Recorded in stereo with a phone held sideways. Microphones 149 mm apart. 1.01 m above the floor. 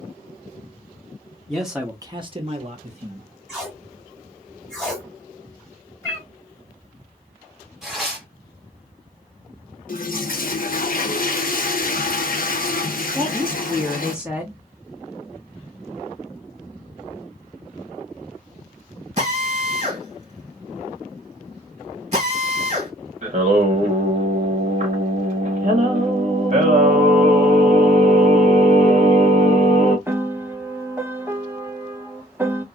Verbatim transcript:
Yes, I will cast in my lot with him. That is queer, they said. Hello. Hello. Hello.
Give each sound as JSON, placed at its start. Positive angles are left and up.
{"t": 1.5, "sound": "a man speaking", "side_deg": 5, "distance_m": 0.8}
{"t": 3.5, "sound": "tape being pulled", "side_deg": 5, "distance_m": 2.0}
{"t": 6.0, "sound": "a cat meowing", "side_deg": 20, "distance_m": 1.5}
{"t": 7.8, "sound": "tearing paper", "side_deg": 0, "distance_m": 1.5}
{"t": 9.9, "sound": "a toilet flushing", "side_deg": 65, "distance_m": 0.6}
{"t": 13.2, "sound": "a woman speaking", "side_deg": -5, "distance_m": 1.5}
{"t": 19.2, "sound": "a drill", "side_deg": -45, "distance_m": 1.8}
{"t": 23.2, "sound": "singing", "side_deg": -50, "distance_m": 1.2}
{"t": 30.1, "sound": "a piano", "side_deg": -15, "distance_m": 0.5}